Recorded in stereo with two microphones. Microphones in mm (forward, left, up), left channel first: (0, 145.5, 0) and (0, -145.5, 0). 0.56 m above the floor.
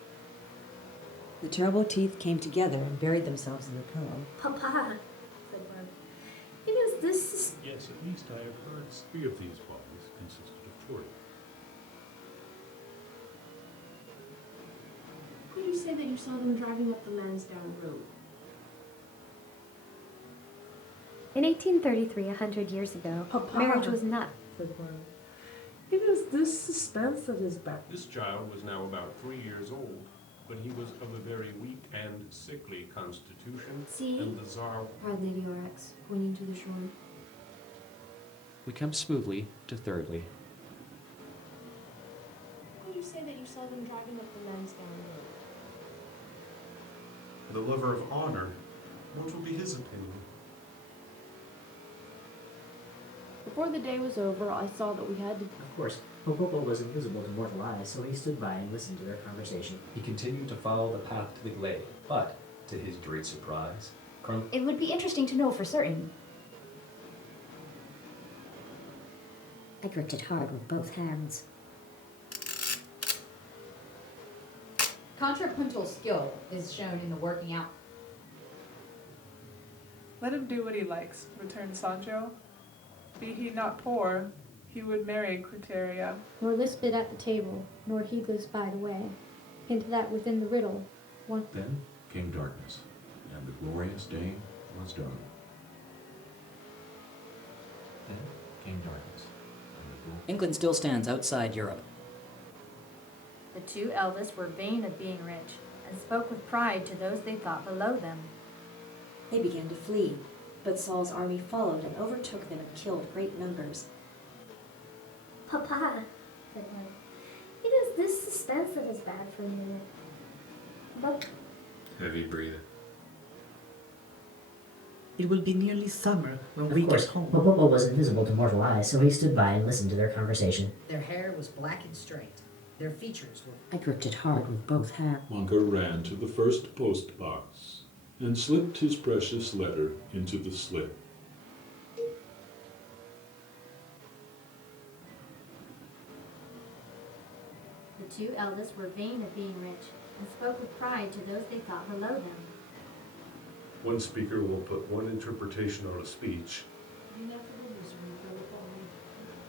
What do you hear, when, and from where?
1.4 s a woman speaking: 15° left (ahead or behind), 0.9 m; by 4.3 s 10° left (ahead or behind), 2.5 m
4.4 s a woman speaking: 50° left (ahead or behind), 2.0 m
7.6 s a man speaking: 20° right (ahead or behind), 2 m
9.1 s a man speaking: 55° right (ahead or behind), 1.3 m
15.5 s a woman speaking: 45° right (ahead or behind), 4.5 m
21.4 s a woman speaking: 5° left (ahead or behind), 0.8 m
23.3 s a woman speaking: 35° left (ahead or behind), 1.1 m
27.9 s a man speaking: 25° left (ahead or behind), 1.6 m
33.9 s a woman speaking: 55° right (ahead or behind), 4 m
38.7 s a man speaking: centre (ahead or behind), 0.9 m
42.8 s a woman speaking: 25° left (ahead or behind), 2.5 m
47.5 s a man speaking: 60° right (ahead or behind), 2.5 m
53.5 s a woman speaking: 5° right (ahead or behind), 0.8 m
55.6 s a man speaking: 60° left (ahead or behind), 2.5 m
60.0 s a man speaking: 15° right (ahead or behind), 2.5 m
64.5 s a woman speaking: 10° left (ahead or behind), 2.5 m
69.8 s a woman speaking: 30° left (ahead or behind), 0.8 m
72.3 s a camera shutter: 55° left (ahead or behind), 0.9 m
75.2 s a woman speaking: 15° left (ahead or behind), 2.5 m
80.2 s a woman speaking: 5° right (ahead or behind), 1.4 m
86.4 s a woman speaking: 15° right (ahead or behind), 1.0 m
91.5 s a man speaking: 45° right (ahead or behind), 4.5 m
98.1 s a man speaking: 20° left (ahead or behind), 3.5 m
100.3 s a man speaking: centre (ahead or behind), 1.0 m
103.5 s a woman speaking: 5° right (ahead or behind), 1.2 m
109.3 s a woman speaking: 10° right (ahead or behind), 3.5 m
115.5 s a woman speaking: 50° left (ahead or behind), 1.8 m
121.2 s breathing: 40° left (ahead or behind), 2 m
125.2 s a man speaking: 45° right (ahead or behind), 1.2 m
126.7 s a man speaking: 70° right (ahead or behind), 4.5 m
130.9 s a man speaking: 50° left (ahead or behind), 2 m
133.7 s a woman speaking: 40° left (ahead or behind), 0.9 m
135.3 s a man speaking: 20° right (ahead or behind), 1.4 m
142.0 s a cowbell: 30° right (ahead or behind), 1.8 m
148.0 s a woman speaking: 70° right (ahead or behind), 4 m
153.8 s a man speaking: 55° right (ahead or behind), 2.5 m
157.1 s a woman speaking: 55° right (ahead or behind), 5.5 m